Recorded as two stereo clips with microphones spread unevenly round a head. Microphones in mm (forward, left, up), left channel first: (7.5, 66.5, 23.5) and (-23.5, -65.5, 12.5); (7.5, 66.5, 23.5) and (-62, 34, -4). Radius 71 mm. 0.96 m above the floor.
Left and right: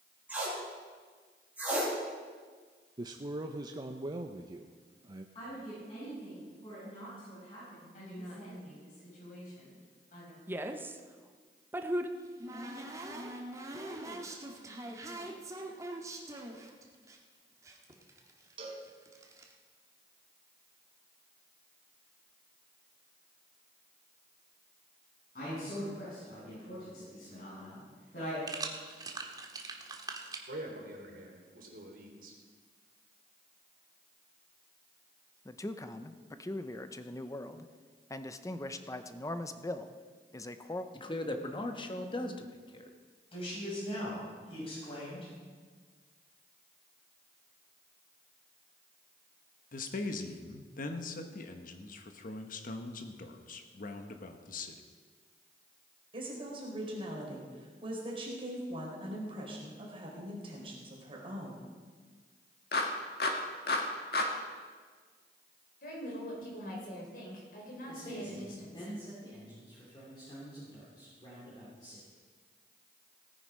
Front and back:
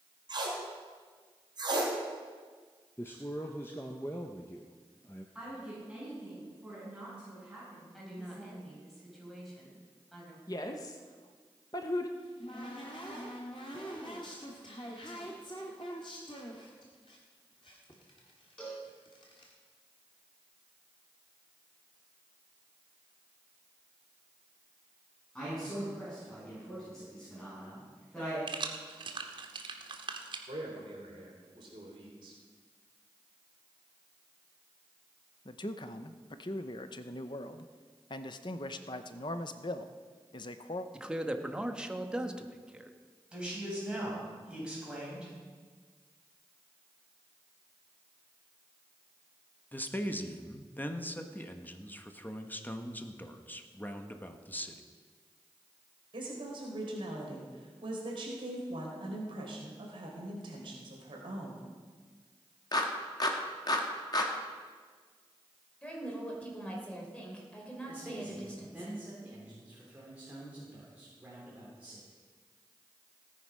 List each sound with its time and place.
0.3 s tape being pulled: 175° left, 5 m
3.0 s a man speaking: 55° right, 0.7 m
5.3 s a woman speaking: 130° left, 7 m
7.9 s a woman speaking: 110° left, 5.5 m
10.5 s a woman speaking: 35° right, 1.0 m
12.2 s a cupboard door: 35° right, 1.5 m
18.6 s a cowbell: 50° right, 1.9 m
25.4 s a man speaking: 105° left, 7.5 m
28.5 s keys jangling: 170° right, 1.4 m
30.5 s a man speaking: 120° right, 3.5 m
35.5 s a man speaking: 15° left, 0.7 m
40.9 s a man speaking: 135° left, 1.5 m
43.3 s a man speaking: 130° left, 7 m
49.7 s a man speaking: 100° left, 1.2 m
56.1 s a woman speaking: 155° right, 4 m
62.7 s a clap: 65° left, 1.7 m
65.8 s a woman speaking: 100° left, 5 m
67.9 s a man speaking: 135° left, 3.5 m